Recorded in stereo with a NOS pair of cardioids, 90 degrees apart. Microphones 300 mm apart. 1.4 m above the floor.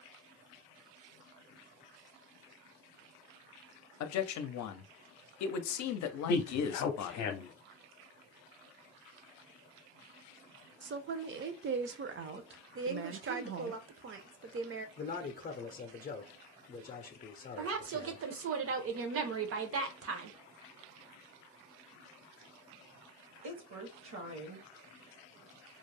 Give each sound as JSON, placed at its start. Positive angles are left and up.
{"t": 4.0, "sound": "a man speaking", "azimuth_deg": 65, "distance_m": 0.6}
{"t": 6.3, "sound": "a man speaking", "azimuth_deg": 65, "distance_m": 0.6}
{"t": 10.8, "sound": "a woman speaking", "azimuth_deg": -40, "distance_m": 0.6}
{"t": 12.8, "sound": "a woman speaking", "azimuth_deg": -45, "distance_m": 0.6}
{"t": 15.0, "sound": "a man speaking", "azimuth_deg": 30, "distance_m": 0.6}
{"t": 17.6, "sound": "a woman speaking", "azimuth_deg": -55, "distance_m": 0.7}
{"t": 23.4, "sound": "a woman speaking", "azimuth_deg": -70, "distance_m": 1.0}